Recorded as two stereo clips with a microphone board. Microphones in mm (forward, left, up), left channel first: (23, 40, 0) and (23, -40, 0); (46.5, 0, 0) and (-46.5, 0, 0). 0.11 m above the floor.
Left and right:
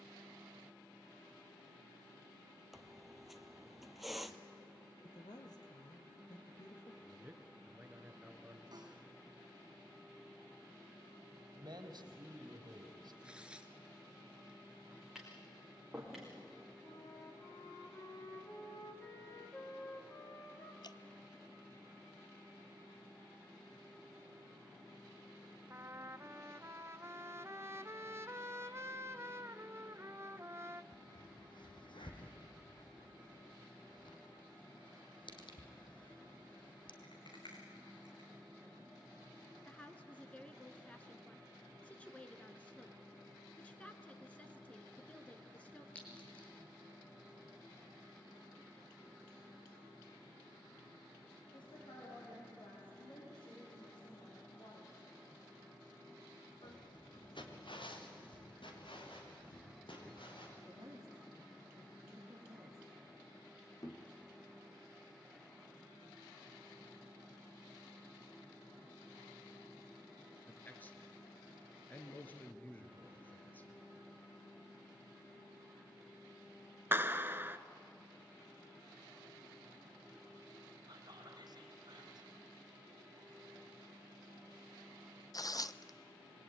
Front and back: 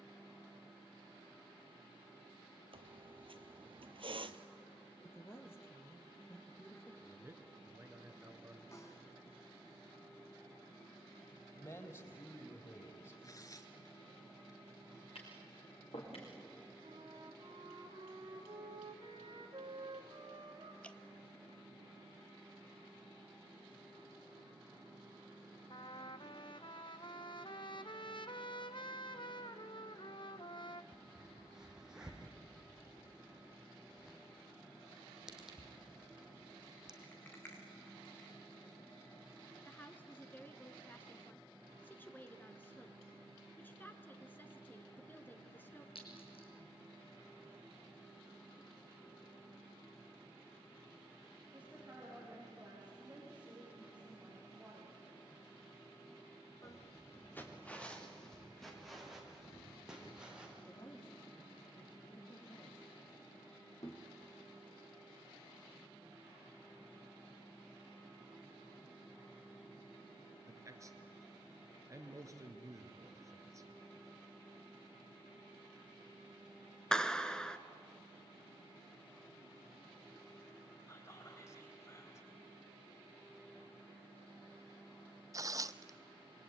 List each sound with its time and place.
2.7 s a squeak: straight behind, 1.0 m
5.0 s a woman speaking: 65° left, 2.5 m
7.0 s a man speaking: 145° right, 1.7 m
8.7 s a snare drum: 55° right, 4.5 m
11.6 s a man speaking: 55° right, 4 m
13.2 s tearing paper: 20° right, 1.4 m
15.2 s tapping: 5° right, 7 m
16.8 s a flute: 140° left, 4 m
20.8 s dripping: 75° left, 0.8 m
25.7 s a trumpet: 30° right, 0.9 m
30.9 s a crack: 95° left, 3 m
37.0 s a rattle: 70° left, 4.5 m
39.6 s a woman speaking: 40° left, 1.4 m
46.0 s a clink: 15° left, 4 m
51.5 s a woman speaking: 105° left, 6 m
56.6 s footsteps: 55° left, 3 m; by 60.5 s 100° left, 7 m
60.6 s a woman speaking: 45° right, 4.5 m
63.8 s knocking: 40° left, 1.9 m
70.5 s a man speaking: 145° left, 2 m
76.9 s a clap: 75° right, 0.9 m
80.9 s whispering: 55° right, 4 m
85.3 s tearing paper: 130° left, 0.6 m